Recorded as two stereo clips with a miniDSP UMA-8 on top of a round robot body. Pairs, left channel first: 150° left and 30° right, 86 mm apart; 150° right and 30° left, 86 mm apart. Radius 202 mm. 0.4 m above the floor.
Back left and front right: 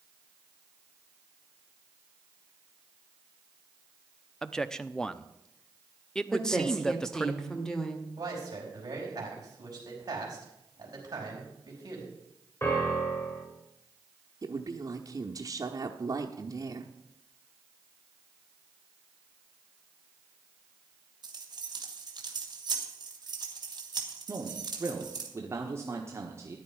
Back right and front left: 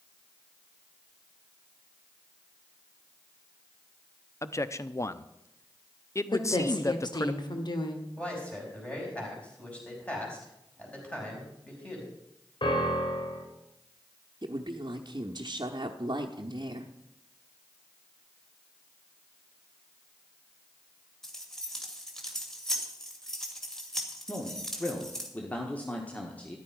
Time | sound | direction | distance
4.4 | a man speaking | 135° right | 0.9 m
6.3 | a woman speaking | 130° right | 1.9 m
8.2 | a man speaking | 75° right | 5 m
12.6 | a piano | 150° right | 2.5 m
14.4 | a woman speaking | 5° left | 1.2 m
21.2 | keys jangling | 65° right | 2.5 m
24.3 | a man speaking | 80° right | 1.7 m